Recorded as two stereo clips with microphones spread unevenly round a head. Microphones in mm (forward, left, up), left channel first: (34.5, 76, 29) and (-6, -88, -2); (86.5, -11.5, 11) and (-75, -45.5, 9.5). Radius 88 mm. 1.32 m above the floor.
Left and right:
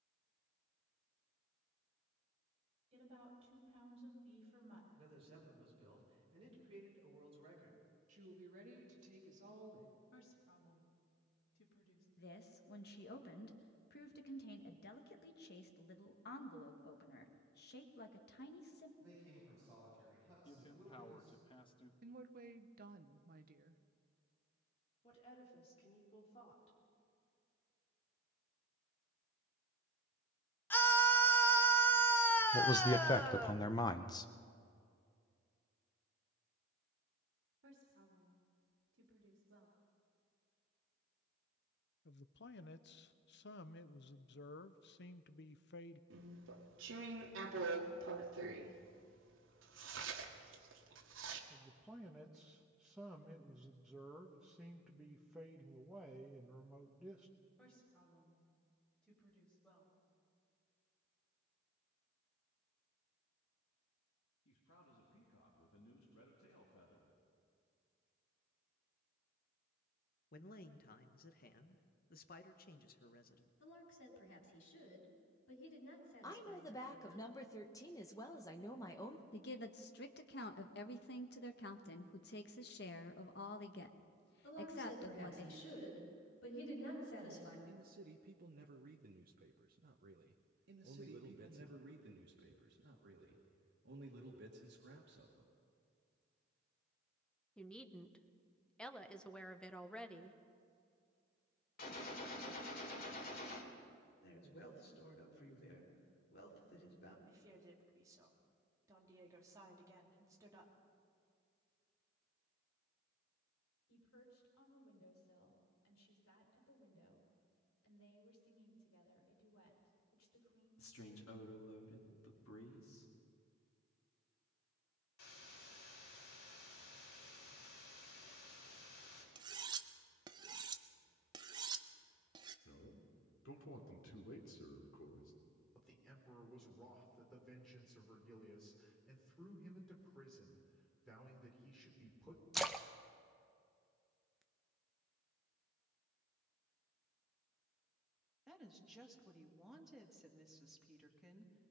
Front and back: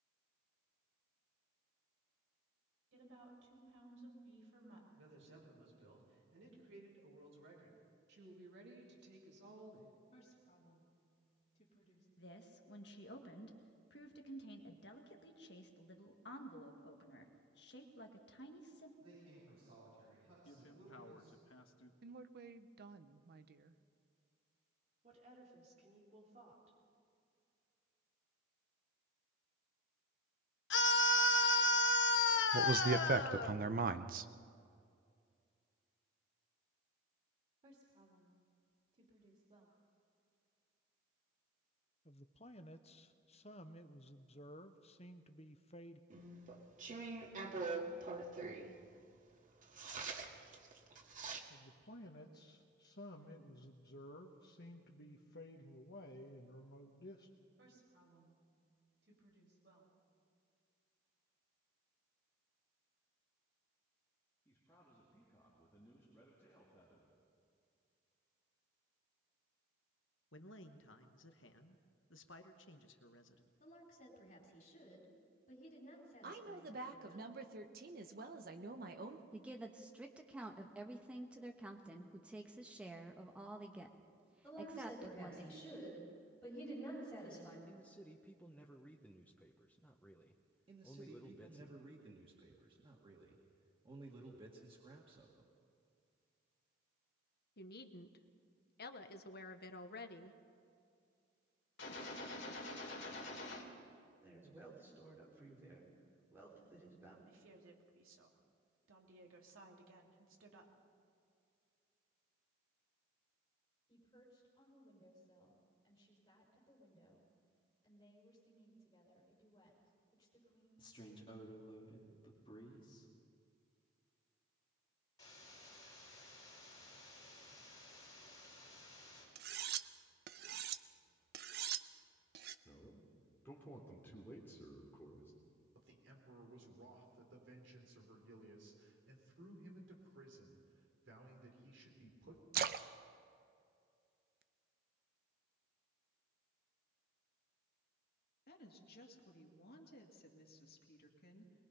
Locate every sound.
2.9 s a woman speaking: 165° right, 6 m
4.9 s a man speaking: 165° right, 6.5 m
8.1 s a woman speaking: 150° right, 2.5 m
10.1 s a woman speaking: 70° left, 3.5 m
12.2 s a woman speaking: 45° left, 1.9 m
19.0 s a man speaking: straight behind, 8 m
20.4 s a man speaking: 15° left, 1.5 m
22.0 s a woman speaking: 145° right, 1.0 m
25.0 s a woman speaking: 135° left, 3.5 m
30.7 s a scream: straight ahead, 1.3 m
32.5 s a man speaking: 145° left, 0.7 m
37.6 s a woman speaking: 115° right, 2.5 m
42.0 s a man speaking: 60° left, 0.8 m
46.1 s chewing: 125° right, 1.9 m
51.5 s a man speaking: 15° right, 1.2 m
57.6 s a woman speaking: 160° left, 5.5 m
64.5 s a man speaking: 90° left, 3 m
70.3 s a man speaking: 40° left, 1.1 m
73.6 s a woman speaking: 60° left, 4 m
76.2 s a woman speaking: 150° left, 1.4 m
79.3 s a woman speaking: 110° left, 1.1 m
84.4 s a woman speaking: 95° left, 7.5 m
87.7 s a man speaking: 70° right, 1.0 m
90.7 s a man speaking: 110° right, 2 m
97.6 s a woman speaking: 10° right, 1.2 m
101.8 s a gunshot: 45° left, 2.5 m
104.2 s a man speaking: 115° left, 4.5 m
107.2 s a woman speaking: straight behind, 3 m
113.9 s a woman speaking: 85° left, 5.5 m
120.8 s a man speaking: 75° left, 3 m
125.2 s a hiss: 85° left, 5 m
129.3 s cutlery clinking: 175° right, 0.6 m
132.7 s a man speaking: 90° left, 3.5 m
135.8 s a man speaking: 160° left, 3.5 m
142.5 s a splash: 160° left, 0.6 m
148.5 s a woman speaking: 15° right, 2.5 m